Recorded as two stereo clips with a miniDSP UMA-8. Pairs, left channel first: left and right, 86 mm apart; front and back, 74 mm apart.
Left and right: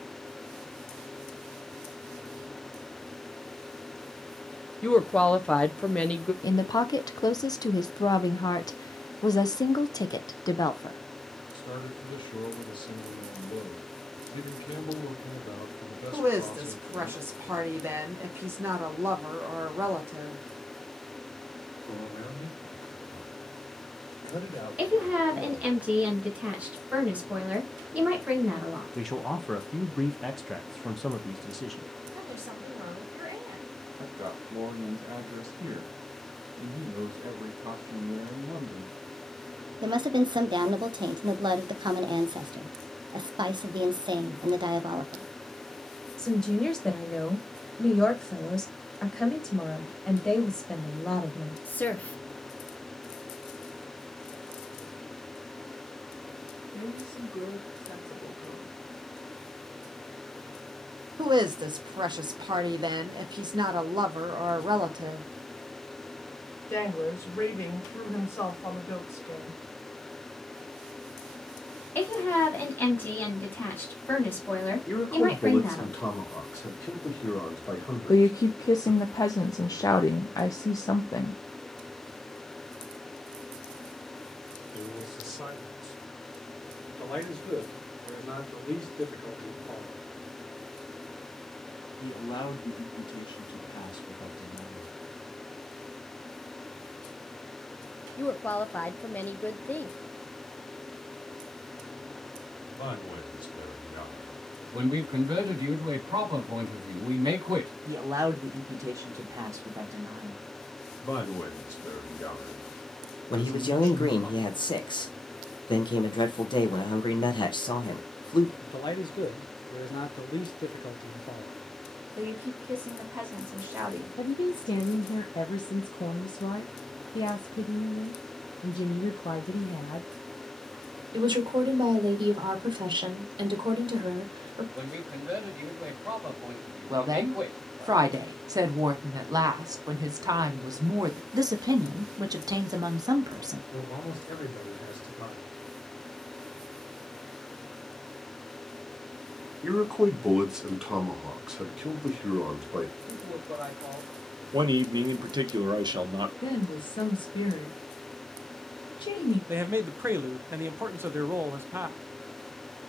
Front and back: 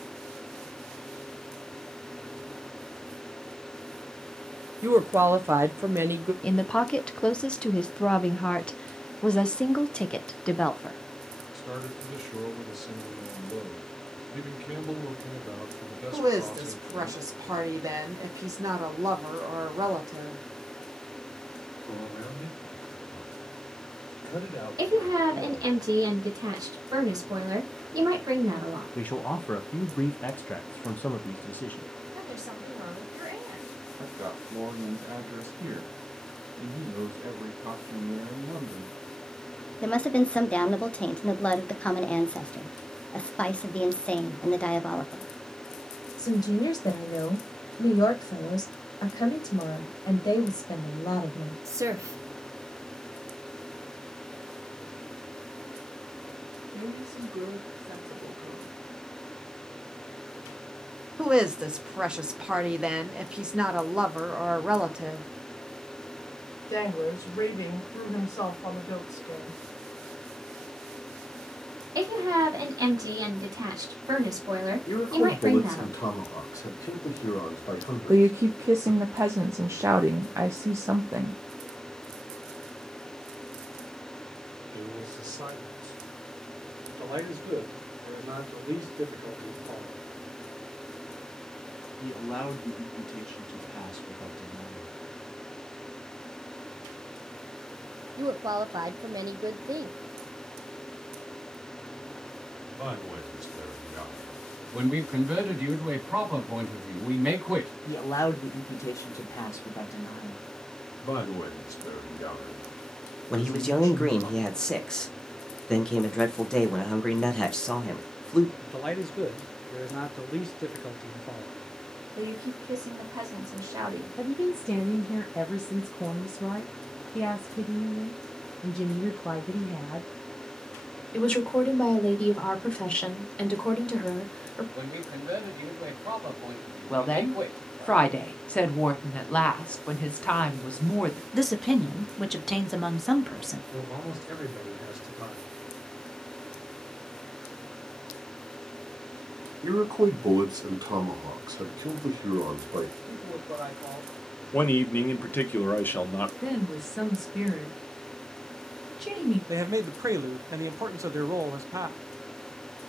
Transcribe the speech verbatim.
You were qualified for many good... In the pocket closest to his throbbing heart was a single ticket to Belfer. Started to the shore with a single long load, leaving Campbell looking about for the best. Who is this precious party, then, if he's not a lover or a relative? Go around me? Cut it out. If you have an empty and detached furnace boiler, you might bring that along. We shall offer a few brief extracts from some of these decisions. But there's something wrong with your aunt. I've got Florian's address here, and he knows every costume there in London. There must have been some damnable taint in the blood of the common ancestor, a spice of the insane and the diabolical. Some juniors that I know, New York fellows, are coming tomorrow, and they will spend a lot of money. Surf. Maybe some good, sensible food. Who is this precious party, then, if he's not a lover or a relative? Danglers, raving, threw himself on the goat skin. If you have an empty and detached furnace boiler, you might bring that and tomahawks have killed the Hurons by hundreds. Will you keep kissing the peasants and shouting, "I see something"? There was a silence. The light is good, but not the least difficulty of following. He allowed the imputation to pass without denying. You are qualified for many good things. Fine way, Mister Young. When we've converted you to a proper point of view, we may quit. He allowed the imputation to pass without denying. By the way, Mister Young. When he was young and green, he had six. Then came a dreadful day when a hungry nuthatch saw him. Flew. The light is good. There is not the least difficulty in following. Will you keep kissing the peasants and shouting? Have you been standing here ever since corn was ripe? He asked pityingly, and Jimmy replied that he had. It was recorded by a lady of our profession, and according to her... When we converted you to a proper point... Well then, Friday, said Wharton at last, when his time was more than... This opinion, which obtains among some persons... Well, almost everybody has to buy. Iroquois bullets and tomahawks have killed the Hurons by... what I call... One evening in particular I shall not... Then with some spirit... Jamie. They have made the prelude, and the importance of their role has passed.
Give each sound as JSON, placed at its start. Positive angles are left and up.
{"t": 4.8, "sound": "a woman speaking", "azimuth_deg": 160, "distance_m": 0.6}
{"t": 6.4, "sound": "a woman speaking", "azimuth_deg": 70, "distance_m": 0.6}
{"t": 11.5, "sound": "a man speaking", "azimuth_deg": 90, "distance_m": 1.4}
{"t": 16.1, "sound": "a woman speaking", "azimuth_deg": -150, "distance_m": 1.3}
{"t": 21.9, "sound": "a man speaking", "azimuth_deg": 55, "distance_m": 1.6}
{"t": 24.8, "sound": "a woman speaking", "azimuth_deg": -160, "distance_m": 1.7}
{"t": 28.9, "sound": "a man speaking", "azimuth_deg": 5, "distance_m": 0.5}
{"t": 32.1, "sound": "a woman speaking", "azimuth_deg": -145, "distance_m": 2.0}
{"t": 34.0, "sound": "a man speaking", "azimuth_deg": -135, "distance_m": 1.4}
{"t": 39.8, "sound": "a woman speaking", "azimuth_deg": -75, "distance_m": 0.7}
{"t": 46.2, "sound": "a woman speaking", "azimuth_deg": 10, "distance_m": 1.3}
{"t": 51.6, "sound": "a woman speaking", "azimuth_deg": 155, "distance_m": 0.8}
{"t": 56.7, "sound": "a woman speaking", "azimuth_deg": 170, "distance_m": 1.5}
{"t": 61.2, "sound": "a woman speaking", "azimuth_deg": -105, "distance_m": 0.8}
{"t": 66.7, "sound": "a woman speaking", "azimuth_deg": 35, "distance_m": 1.9}
{"t": 72.0, "sound": "a woman speaking", "azimuth_deg": 155, "distance_m": 2.0}
{"t": 74.9, "sound": "a man speaking", "azimuth_deg": 30, "distance_m": 1.4}
{"t": 78.1, "sound": "a woman speaking", "azimuth_deg": 135, "distance_m": 0.5}
{"t": 84.7, "sound": "a man speaking", "azimuth_deg": -175, "distance_m": 2.5}
{"t": 86.9, "sound": "a man speaking", "azimuth_deg": 170, "distance_m": 2.0}
{"t": 92.0, "sound": "a man speaking", "azimuth_deg": 80, "distance_m": 2.5}
{"t": 98.2, "sound": "a woman speaking", "azimuth_deg": 160, "distance_m": 0.6}
{"t": 102.7, "sound": "a man speaking", "azimuth_deg": 95, "distance_m": 2.5}
{"t": 104.7, "sound": "a man speaking", "azimuth_deg": -110, "distance_m": 2.5}
{"t": 107.8, "sound": "a man speaking", "azimuth_deg": -40, "distance_m": 0.8}
{"t": 111.0, "sound": "a man speaking", "azimuth_deg": 30, "distance_m": 1.0}
{"t": 113.3, "sound": "a man speaking", "azimuth_deg": 80, "distance_m": 1.1}
{"t": 118.6, "sound": "a man speaking", "azimuth_deg": 80, "distance_m": 0.8}
{"t": 122.2, "sound": "a woman speaking", "azimuth_deg": -155, "distance_m": 2.0}
{"t": 124.2, "sound": "a woman speaking", "azimuth_deg": 80, "distance_m": 0.7}
{"t": 131.1, "sound": "a woman speaking", "azimuth_deg": -80, "distance_m": 1.0}
{"t": 134.7, "sound": "a man speaking", "azimuth_deg": -165, "distance_m": 2.5}
{"t": 136.9, "sound": "a woman speaking", "azimuth_deg": -70, "distance_m": 0.9}
{"t": 141.3, "sound": "a woman speaking", "azimuth_deg": -90, "distance_m": 0.7}
{"t": 143.7, "sound": "a man speaking", "azimuth_deg": 95, "distance_m": 2.5}
{"t": 149.6, "sound": "a man speaking", "azimuth_deg": -170, "distance_m": 1.2}
{"t": 153.0, "sound": "a man speaking", "azimuth_deg": -175, "distance_m": 2.5}
{"t": 154.5, "sound": "a man speaking", "azimuth_deg": -65, "distance_m": 0.7}
{"t": 156.4, "sound": "a woman speaking", "azimuth_deg": 85, "distance_m": 1.5}
{"t": 159.5, "sound": "a man speaking", "azimuth_deg": -145, "distance_m": 0.6}